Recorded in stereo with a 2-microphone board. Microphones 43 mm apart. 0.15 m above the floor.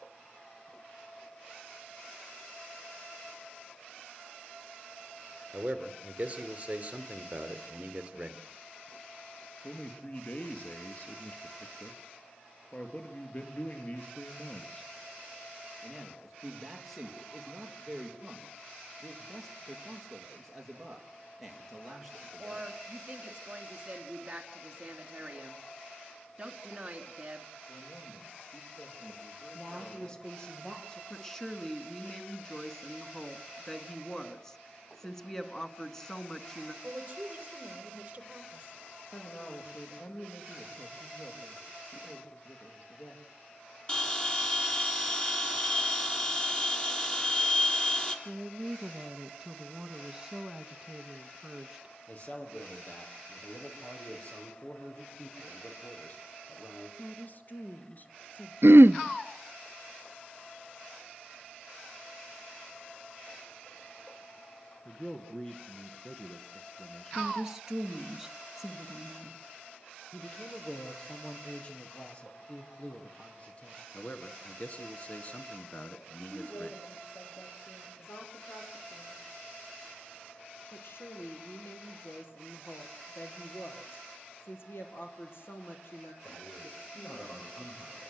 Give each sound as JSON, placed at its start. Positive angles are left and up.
{"t": 5.5, "sound": "a man speaking", "side_deg": -30, "distance_m": 2.5}
{"t": 9.6, "sound": "a man speaking", "side_deg": 35, "distance_m": 3.0}
{"t": 15.8, "sound": "a man speaking", "side_deg": 0, "distance_m": 4.0}
{"t": 22.4, "sound": "a woman speaking", "side_deg": -15, "distance_m": 2.0}
{"t": 27.7, "sound": "a man speaking", "side_deg": 50, "distance_m": 6.5}
{"t": 29.5, "sound": "a woman speaking", "side_deg": 15, "distance_m": 6.5}
{"t": 31.1, "sound": "a woman speaking", "side_deg": 10, "distance_m": 1.6}
{"t": 36.8, "sound": "a woman speaking", "side_deg": -30, "distance_m": 3.0}
{"t": 39.1, "sound": "a woman speaking", "side_deg": 50, "distance_m": 5.5}
{"t": 43.9, "sound": "a bell", "side_deg": 25, "distance_m": 3.0}
{"t": 48.2, "sound": "a woman speaking", "side_deg": -15, "distance_m": 1.1}
{"t": 52.1, "sound": "a man speaking", "side_deg": 35, "distance_m": 6.0}
{"t": 57.0, "sound": "a woman speaking", "side_deg": 45, "distance_m": 2.5}
{"t": 58.6, "sound": "throat clearing", "side_deg": -70, "distance_m": 0.6}
{"t": 64.8, "sound": "a man speaking", "side_deg": 15, "distance_m": 1.8}
{"t": 67.2, "sound": "a woman speaking", "side_deg": -10, "distance_m": 1.7}
{"t": 70.1, "sound": "a man speaking", "side_deg": 30, "distance_m": 4.0}
{"t": 73.9, "sound": "a man speaking", "side_deg": 35, "distance_m": 1.6}
{"t": 76.3, "sound": "a woman speaking", "side_deg": 80, "distance_m": 8.5}
{"t": 80.7, "sound": "a woman speaking", "side_deg": 65, "distance_m": 4.5}
{"t": 86.2, "sound": "a man speaking", "side_deg": 65, "distance_m": 9.0}